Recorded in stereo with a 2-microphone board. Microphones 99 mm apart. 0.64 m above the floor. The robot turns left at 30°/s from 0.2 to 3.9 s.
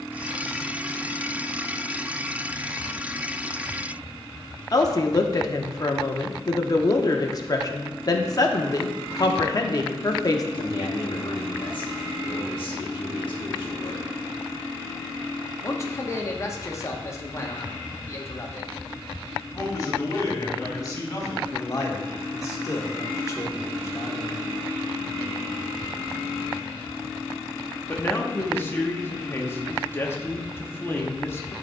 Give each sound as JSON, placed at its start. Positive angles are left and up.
{"t": 4.7, "sound": "a woman speaking", "side_deg": 40, "distance_m": 0.8}
{"t": 10.6, "sound": "a man speaking", "side_deg": 55, "distance_m": 1.1}
{"t": 15.6, "sound": "a man speaking", "side_deg": 30, "distance_m": 1.0}
{"t": 19.5, "sound": "a man speaking", "side_deg": 30, "distance_m": 3.0}
{"t": 21.5, "sound": "a man speaking", "side_deg": 30, "distance_m": 1.4}
{"t": 27.9, "sound": "a man speaking", "side_deg": 20, "distance_m": 1.1}